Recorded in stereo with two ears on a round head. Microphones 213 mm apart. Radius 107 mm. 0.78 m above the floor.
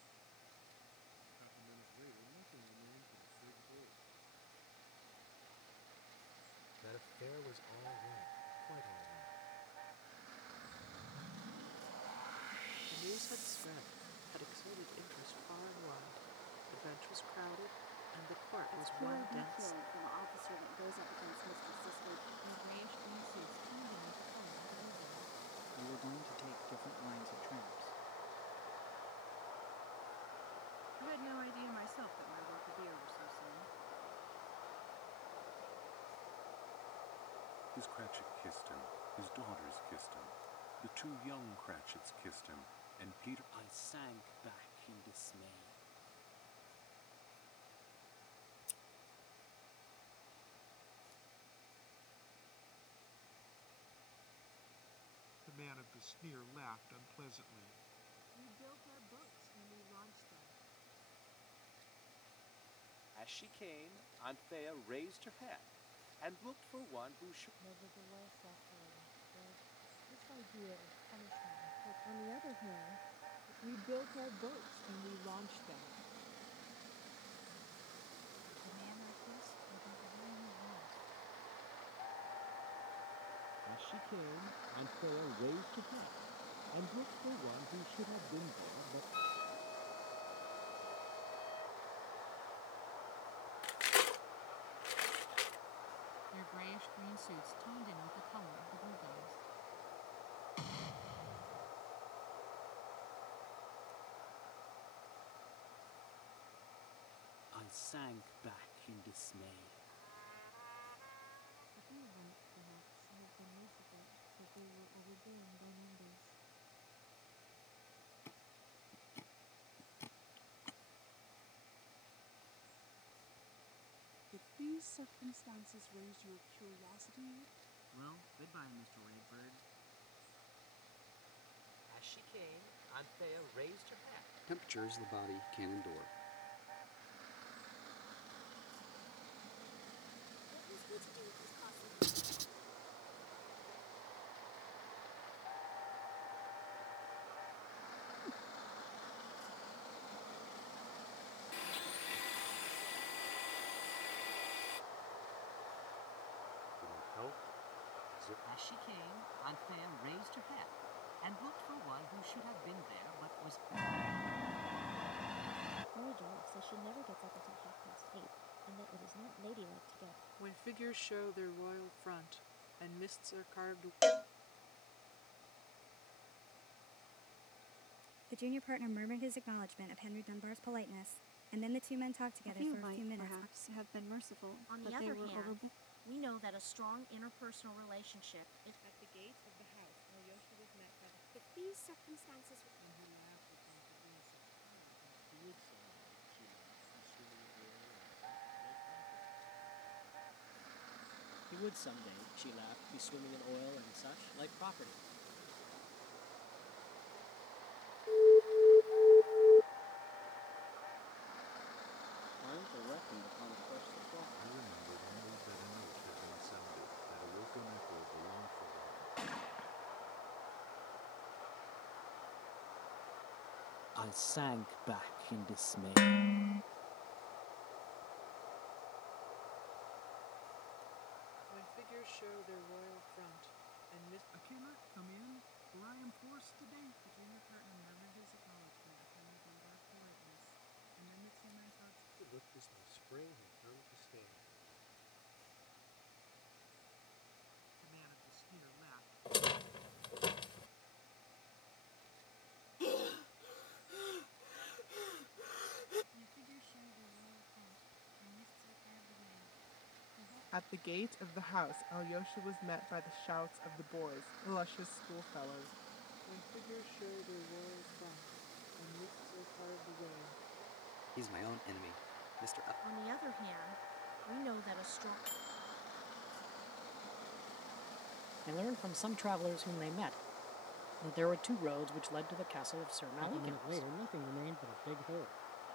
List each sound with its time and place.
1.4 s a man speaking: 65° right (ahead or behind)
6.8 s a man speaking: 65° left (ahead or behind)
10.5 s a whoosh: 75° right (ahead or behind)
12.9 s a woman speaking: 70° right (ahead or behind)
18.7 s a woman speaking: 65° right (ahead or behind)
22.4 s a woman speaking: 80° right
25.8 s a man speaking: 30° left (ahead or behind)
31.0 s a woman speaking: 70° right (ahead or behind)
37.8 s a man speaking: 10° left (ahead or behind)
43.5 s a man speaking: 55° left (ahead or behind)
48.7 s scissors: 30° left (ahead or behind)
55.5 s a man speaking: 5° right (ahead or behind)
58.4 s a woman speaking: 15° right (ahead or behind)
63.1 s a man speaking: centre (ahead or behind)
67.6 s a woman speaking: 15° right (ahead or behind)
72.0 s a woman speaking: 15° right (ahead or behind)
73.6 s a woman speaking: 25° right (ahead or behind)
78.6 s a woman speaking: 65° right (ahead or behind)
83.7 s a man speaking: 60° right (ahead or behind)
89.1 s a flute: 20° left (ahead or behind)
93.6 s cutlery clinking: 60° left (ahead or behind)
96.3 s a woman speaking: 75° left (ahead or behind)
100.6 s an explosion: 75° left (ahead or behind)
107.5 s a man speaking: 60° left (ahead or behind)
109.9 s a trumpet: 75° right (ahead or behind)
111.8 s a woman speaking: 60° right (ahead or behind)
118.2 s ticking: 10° left (ahead or behind)
124.3 s a woman speaking: 20° right (ahead or behind)
127.9 s a man speaking: 60° right (ahead or behind)
131.9 s a man speaking: 70° right (ahead or behind)
134.5 s a man speaking: 40° left (ahead or behind)
140.5 s a woman speaking: 45° left (ahead or behind)
142.0 s writing: 65° right (ahead or behind)
148.2 s a cat meowing: 10° left (ahead or behind)
151.5 s a blender: 55° left (ahead or behind)
156.8 s a man speaking: 20° right (ahead or behind)
158.4 s a man speaking: 75° right (ahead or behind)
163.7 s a chime: 5° right (ahead or behind)
165.9 s a woman speaking: 20° right (ahead or behind)
170.4 s a woman speaking: 60° left (ahead or behind)
174.0 s a cowbell: centre (ahead or behind)
178.3 s a woman speaking: 35° right (ahead or behind)
182.5 s a woman speaking: 60° right (ahead or behind)
184.7 s a woman speaking: 55° right (ahead or behind)
188.8 s a woman speaking: 30° right (ahead or behind)
191.3 s a woman speaking: centre (ahead or behind)
192.8 s a woman speaking: 65° right (ahead or behind)
195.3 s a man speaking: 35° right (ahead or behind)
201.5 s a man speaking: 45° left (ahead or behind)
208.1 s an alarm: 10° left (ahead or behind)
212.4 s a man speaking: 25° left (ahead or behind)
214.4 s a man speaking: 75° right (ahead or behind)
219.2 s a gunshot: 5° left (ahead or behind)
223.9 s a man speaking: 15° left (ahead or behind)
226.0 s dishes clattering: 40° left (ahead or behind)
231.5 s a woman speaking: 40° left (ahead or behind)
234.3 s a man speaking: 50° right (ahead or behind)
237.0 s a woman speaking: 75° right (ahead or behind)
242.2 s a man speaking: 70° left (ahead or behind)
247.8 s a man speaking: 80° right
249.2 s a rattle: 20° left (ahead or behind)
252.8 s breathing: 35° left (ahead or behind)
256.1 s a woman speaking: 40° right (ahead or behind)
260.5 s a woman speaking: 20° left (ahead or behind)
266.3 s a woman speaking: 30° left (ahead or behind)
271.2 s a man speaking: 40° left (ahead or behind)
272.8 s a woman speaking: 45° right (ahead or behind)
275.3 s a microwave: 5° left (ahead or behind)
278.5 s a man speaking: 5° right (ahead or behind)
283.2 s a man speaking: 25° right (ahead or behind)